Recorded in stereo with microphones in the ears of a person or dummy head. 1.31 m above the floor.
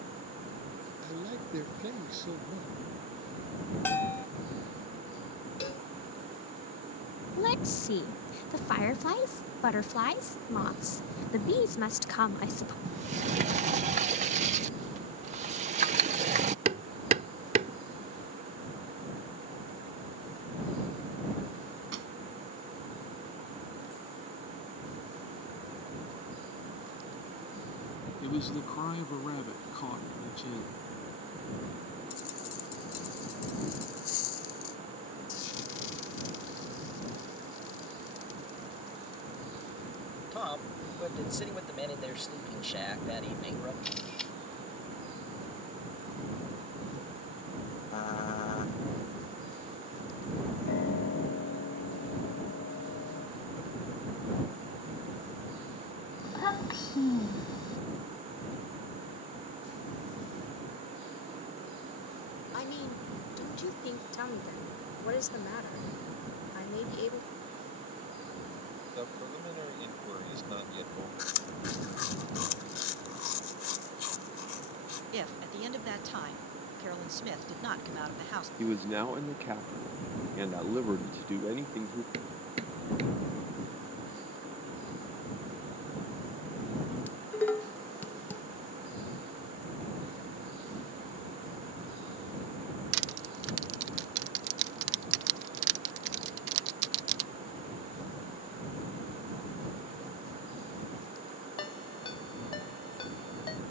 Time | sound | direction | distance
1.0 | a man speaking | 45° right (ahead or behind) | ?
3.9 | a bell | 15° left (ahead or behind) | ?
5.6 | a cowbell | 35° left (ahead or behind) | ?
7.4 | a woman speaking | 65° left (ahead or behind) | ?
12.8 | a sliding door | 35° right (ahead or behind) | ?
16.6 | hammering | 35° right (ahead or behind) | ?
21.9 | a pop | 65° right (ahead or behind) | ?
28.2 | a man speaking | 40° left (ahead or behind) | ?
32.1 | a dropped coin | 85° left | ?
35.3 | frying | 80° left | ?
40.3 | a man speaking | 5° left (ahead or behind) | ?
43.8 | a camera shutter | 10° left (ahead or behind) | ?
47.9 | typing on a keyboard | 35° left (ahead or behind) | ?
50.7 | a piano | 70° left (ahead or behind) | ?
56.2 | a child speaking | 30° left (ahead or behind) | ?
62.5 | a woman speaking | 75° left (ahead or behind) | ?
64.1 | a woman speaking | 85° left | ?
68.9 | a man speaking | 20° right (ahead or behind) | ?
71.2 | chewing | 75° left (ahead or behind) | ?
75.1 | a man speaking | 65° right (ahead or behind) | ?
78.6 | a man speaking | 10° right (ahead or behind) | ?
82.1 | hammering | 30° right (ahead or behind) | ?
87.1 | dishes clattering | 10° left (ahead or behind) | ?
92.9 | crushing | 65° right (ahead or behind) | ?
101.6 | a ringtone | 35° left (ahead or behind) | ?